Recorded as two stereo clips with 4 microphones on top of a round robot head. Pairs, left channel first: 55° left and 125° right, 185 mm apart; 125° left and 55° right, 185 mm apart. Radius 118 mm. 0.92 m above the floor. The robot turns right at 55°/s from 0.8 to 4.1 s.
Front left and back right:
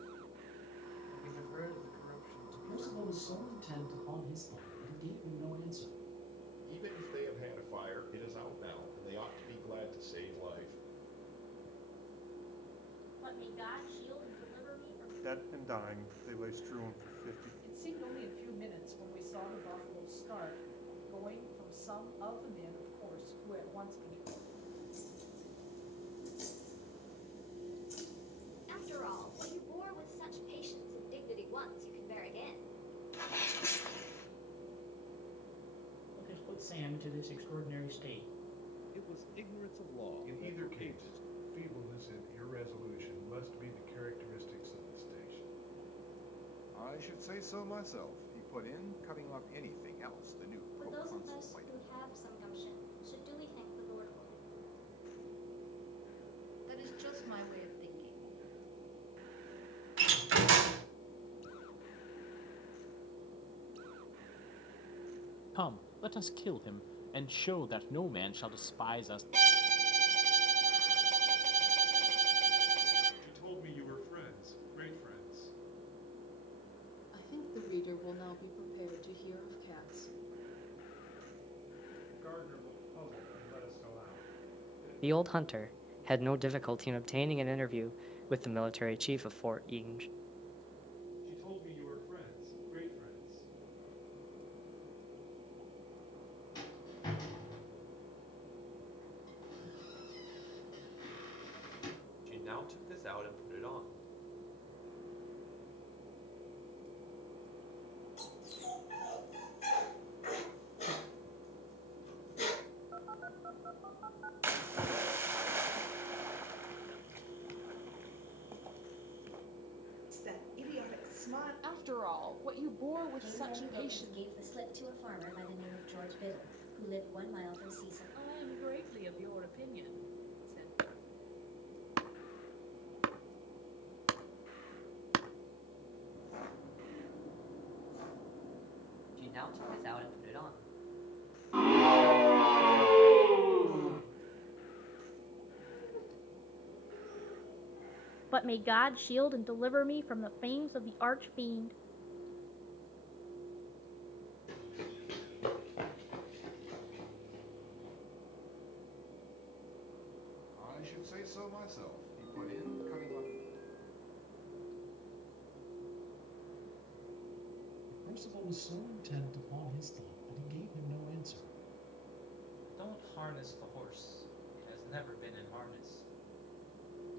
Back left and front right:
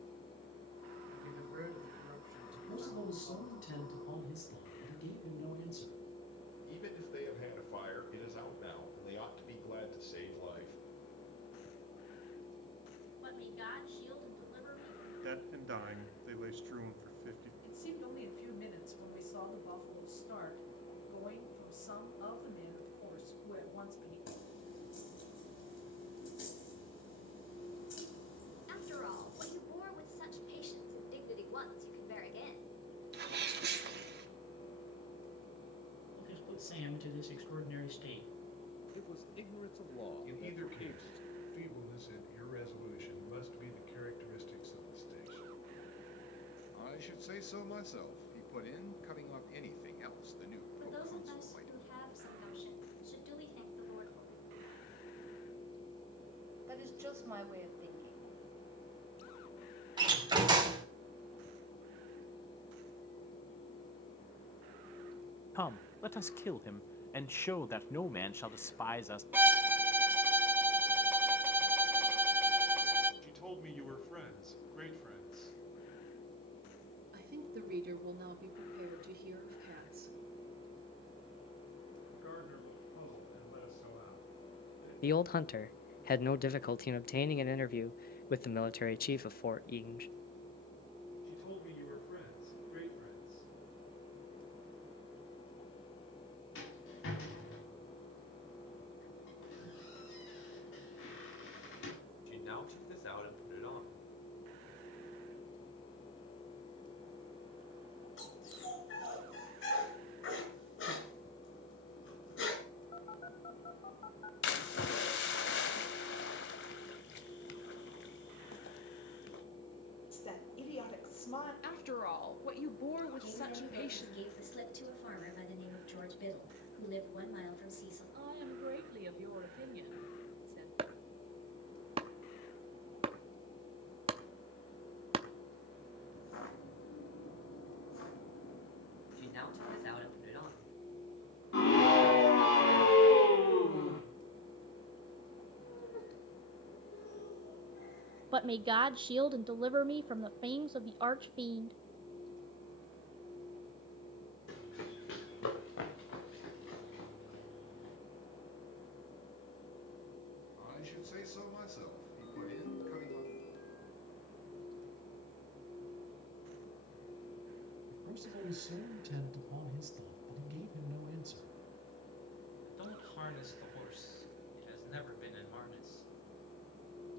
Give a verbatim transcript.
Percival was so intent upon his flight that he gave them no answer. Even if they have had a fire, it is out now, and they ought to be glad to save life. But may God shield and deliver me? Dead and dying, they lay strewn for fifty. It seemed only a few minutes when we saw the buffalo start, going from some of the men, of course, who at once began. After all, what you bore with such patience and dignity once, you can bear again. What has put Sam to this extraordinary state? It was ignorance of law. In either case, feebleness and irresolution must be the characteristics of the station. I should say so myself. You put in, cutting off anything else, the new For those of us who have some notion, should duly thank the Lord for it. That is just my way of thinking. Come, let us kill him, and show that no man shall despise us. You told me you were friends, great friends. I think the reader will now be prepared to hear of cats. Gardner will puzzle and let us go out. The old hunter had no difficulty in obtaining an interview with the military chief of Fort Inge. She told me you were friends, great friends. She now took this out and put it on. Smile. After all, what you bore with King such patience gave the slip to a farmer by the name of George Biddle, who lived one mile from Cecil. I am greatly of your opinion, said. She now took this out and put it on. But may God shield and deliver me from the fangs of the arch-fiend. I should say so myself. He put in, cutting off. Percival was so intent upon his thought that he gave him no answer. Don't harness the horse. It has never been in harness.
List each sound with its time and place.
1.1 s a man speaking: 45° right, 5.5 m; by 3.5 s 85° left, 5.5 m
2.5 s a man speaking: 75° left, 6.5 m; by 6.0 s 160° left, 6.5 m
6.7 s a man speaking: 160° left, 4 m
13.2 s a woman speaking: 130° left, 9.5 m
15.2 s a man speaking: 55° right, 1.9 m
17.6 s a woman speaking: 150° left, 6.5 m
24.3 s keys jangling: 110° left, 6.5 m
28.7 s a woman speaking: 105° left, 3.5 m
33.1 s a sneeze: 25° right, 2.5 m
36.2 s a man speaking: 130° left, 5 m
38.9 s a man speaking: 80° left, 0.8 m
40.2 s a man speaking: 155° left, 4.5 m
46.7 s a man speaking: 130° left, 1.5 m
50.8 s a woman speaking: 120° left, 4 m
56.7 s a woman speaking: 130° right, 4 m
60.0 s a door slam: 120° right, 2.5 m
65.5 s a man speaking: 70° left, 0.7 m
69.3 s a violin: 125° right, 0.9 m
73.2 s a man speaking: 40° left, 2.5 m
77.1 s a woman speaking: 15° right, 3.5 m
82.1 s a man speaking: 140° left, 5 m
85.0 s a man speaking: 145° left, 0.6 m
91.2 s a man speaking: 150° left, 9.5 m
96.5 s a rattle: 120° left, 8 m
102.3 s a man speaking: 140° left, 4.5 m
108.2 s a dog barking: 110° left, 6 m
112.9 s a phone buzzing: 170° left, 0.6 m
114.4 s a splash: 155° left, 1.2 m
120.1 s a woman speaking: 170° right, 4 m
121.6 s a woman speaking: 165° left, 1.7 m
123.2 s a woman speaking: 155° left, 7.5 m
128.1 s a woman speaking: 90° right, 3.5 m
130.8 s chopping: 115° right, 0.7 m
136.1 s footsteps: 105° left, 4 m; by 140.2 s 125° left, 5.5 m
139.2 s a man speaking: 150° left, 6 m
141.5 s a scream: 150° left, 3 m
145.6 s laughter: 100° left, 4 m
148.3 s a woman speaking: 20° right, 0.6 m
154.5 s running footsteps: 105° left, 4.5 m; by 157.9 s 115° left, 8 m
160.6 s a man speaking: 150° left, 6.5 m
162.2 s a ringtone: 150° left, 1.4 m
167.9 s a man speaking: 85° right, 4 m
172.7 s a man speaking: 125° left, 5.5 m